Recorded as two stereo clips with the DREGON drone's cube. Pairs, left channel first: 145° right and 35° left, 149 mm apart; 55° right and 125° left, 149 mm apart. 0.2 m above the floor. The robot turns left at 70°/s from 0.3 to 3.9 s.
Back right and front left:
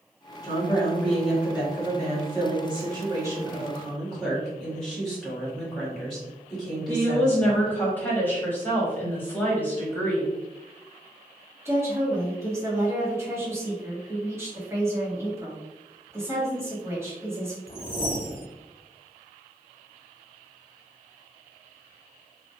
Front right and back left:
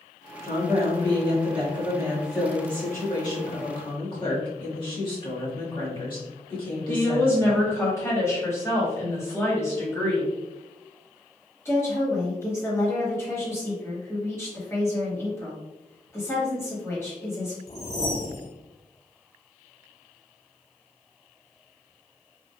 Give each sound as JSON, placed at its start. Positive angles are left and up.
{"t": 0.4, "sound": "a woman speaking", "azimuth_deg": 180, "distance_m": 1.4}
{"t": 6.9, "sound": "a woman speaking", "azimuth_deg": -90, "distance_m": 1.1}
{"t": 11.7, "sound": "a woman speaking", "azimuth_deg": -10, "distance_m": 1.1}
{"t": 17.7, "sound": "a whoosh", "azimuth_deg": -95, "distance_m": 0.7}